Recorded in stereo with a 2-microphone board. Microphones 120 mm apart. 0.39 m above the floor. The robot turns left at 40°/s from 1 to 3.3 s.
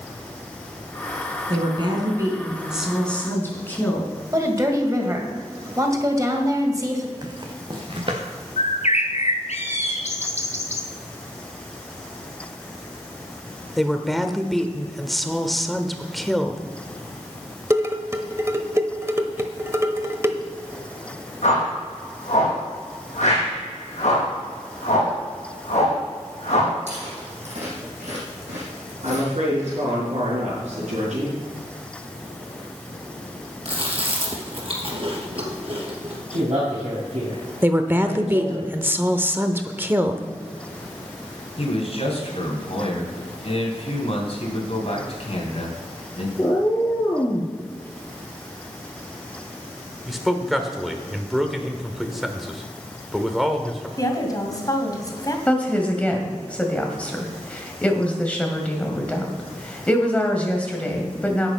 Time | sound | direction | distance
1.5 | a woman speaking | 125° right | 3.5 m
4.3 | a woman speaking | 30° right (ahead or behind) | 2 m
7.2 | footsteps | 35° right (ahead or behind) | 1.3 m
8.6 | a bird | 75° left (ahead or behind) | 1.2 m
13.8 | a woman speaking | centre (ahead or behind) | 0.9 m
17.7 | dishes clattering | 25° right (ahead or behind) | 0.9 m
21.4 | a whoosh | 75° left (ahead or behind) | 4.5 m
26.9 | chewing | 70° right (ahead or behind) | 5 m
29.0 | a woman speaking | 70° right (ahead or behind) | 5 m
33.6 | chewing | 50° right (ahead or behind) | 2.5 m
36.3 | a man speaking | 65° right (ahead or behind) | 3 m
37.6 | a woman speaking | 20° right (ahead or behind) | 0.8 m
41.6 | a man speaking | 60° left (ahead or behind) | 3 m
46.4 | a cat meowing | 20° left (ahead or behind) | 1.8 m
50.1 | a man speaking | centre (ahead or behind) | 1.2 m
54.0 | a woman speaking | 30° left (ahead or behind) | 2 m
55.5 | a woman speaking | 10° left (ahead or behind) | 2 m